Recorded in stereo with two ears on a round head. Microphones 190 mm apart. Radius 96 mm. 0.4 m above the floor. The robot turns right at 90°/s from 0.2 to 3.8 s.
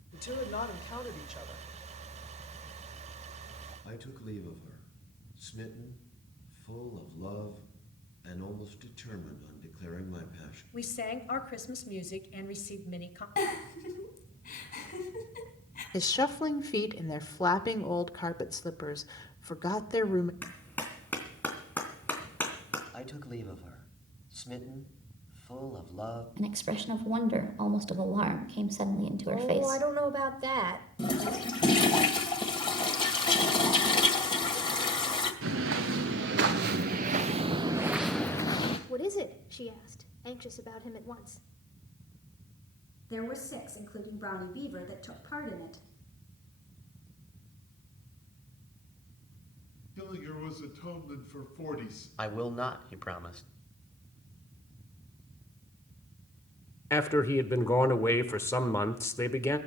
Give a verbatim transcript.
until had not encountered each other. I took leave of her, smitten, full of love, and almost determined on declaring my passion. We sang our Christmas music and received many compliments. His shuffling feet in their flapping old carpet slippers forgot their room. I took leave of her, smitten, full of love. An expression of wonder, almost of alarm, came suddenly into her oh, face. Oh, I don't know about that. What is it? She asked, anxious about him at once. There were six, including Brownie Beaver, that took part in it. Killing her was atonement for forties. I will not, he promised. After he had been gone away for some months, they began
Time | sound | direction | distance
0.1 | a woman speaking | 85° left | 1.3 m
3.8 | a man speaking | 55° left (ahead or behind) | 3.5 m
10.7 | a woman speaking | 45° left (ahead or behind) | 2.0 m
13.4 | a giggle | 45° left (ahead or behind) | 4.5 m
15.9 | a woman speaking | 20° left (ahead or behind) | 0.8 m
20.4 | a clap | 10° left (ahead or behind) | 3 m
22.9 | a man speaking | 5° left (ahead or behind) | 2 m
26.4 | a woman speaking | 30° right (ahead or behind) | 1.8 m
29.3 | a woman speaking | 20° right (ahead or behind) | 1.1 m
31.0 | a toilet flushing | 25° left (ahead or behind) | 2 m
35.4 | footsteps | 65° right (ahead or behind) | 3.5 m
38.9 | a woman speaking | 20° left (ahead or behind) | 0.9 m
43.1 | a woman speaking | 15° left (ahead or behind) | 4 m
50.0 | a man speaking | 55° left (ahead or behind) | 4.5 m
52.2 | a man speaking | 5° left (ahead or behind) | 1.3 m
56.9 | a man speaking | 15° left (ahead or behind) | 1.2 m